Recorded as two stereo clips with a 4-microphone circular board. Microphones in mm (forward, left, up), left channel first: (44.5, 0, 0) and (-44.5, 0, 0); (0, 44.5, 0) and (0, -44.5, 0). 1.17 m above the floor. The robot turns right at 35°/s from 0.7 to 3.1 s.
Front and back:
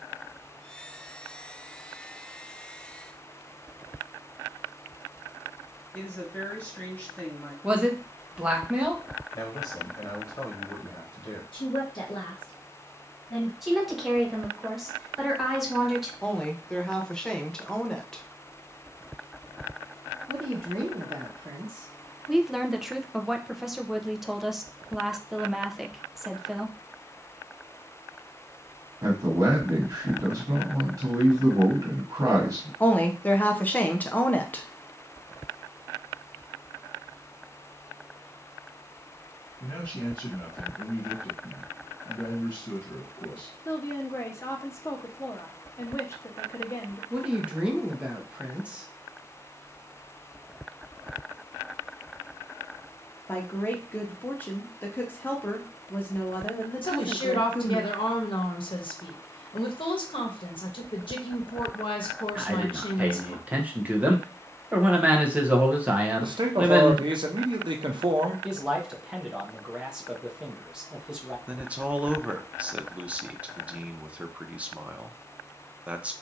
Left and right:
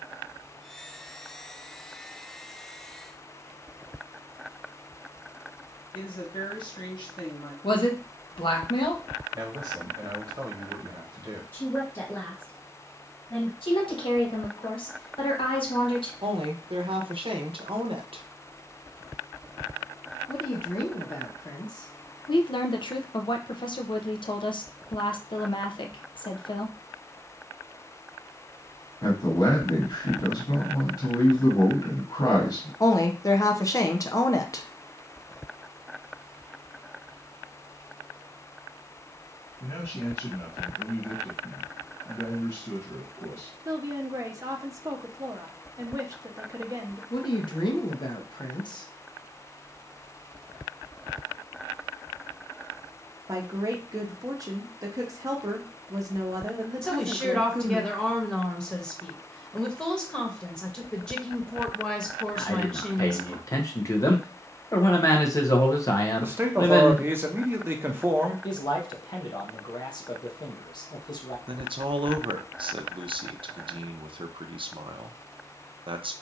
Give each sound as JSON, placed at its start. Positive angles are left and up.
{"t": 5.9, "sound": "a woman speaking", "azimuth_deg": 70, "distance_m": 1.6}
{"t": 7.6, "sound": "a man speaking", "azimuth_deg": 105, "distance_m": 0.9}
{"t": 9.3, "sound": "a man speaking", "azimuth_deg": -40, "distance_m": 1.1}
{"t": 11.5, "sound": "a woman speaking", "azimuth_deg": 30, "distance_m": 1.1}
{"t": 13.6, "sound": "a woman speaking", "azimuth_deg": 95, "distance_m": 1.3}
{"t": 16.2, "sound": "a woman speaking", "azimuth_deg": -80, "distance_m": 0.7}
{"t": 20.3, "sound": "a woman speaking", "azimuth_deg": 130, "distance_m": 0.9}
{"t": 22.3, "sound": "a woman speaking", "azimuth_deg": 95, "distance_m": 0.5}
{"t": 29.0, "sound": "a man speaking", "azimuth_deg": 130, "distance_m": 1.6}
{"t": 32.8, "sound": "a woman speaking", "azimuth_deg": 60, "distance_m": 0.6}
{"t": 39.6, "sound": "a man speaking", "azimuth_deg": 40, "distance_m": 1.2}
{"t": 43.6, "sound": "a woman speaking", "azimuth_deg": -50, "distance_m": 0.7}
{"t": 47.1, "sound": "a woman speaking", "azimuth_deg": 105, "distance_m": 0.9}
{"t": 53.3, "sound": "a woman speaking", "azimuth_deg": -60, "distance_m": 0.7}
{"t": 56.8, "sound": "a woman speaking", "azimuth_deg": 10, "distance_m": 0.9}
{"t": 62.4, "sound": "a man speaking", "azimuth_deg": 115, "distance_m": 0.8}
{"t": 66.2, "sound": "a man speaking", "azimuth_deg": -155, "distance_m": 0.7}
{"t": 68.4, "sound": "a man speaking", "azimuth_deg": 100, "distance_m": 0.9}
{"t": 71.5, "sound": "a man speaking", "azimuth_deg": -105, "distance_m": 0.5}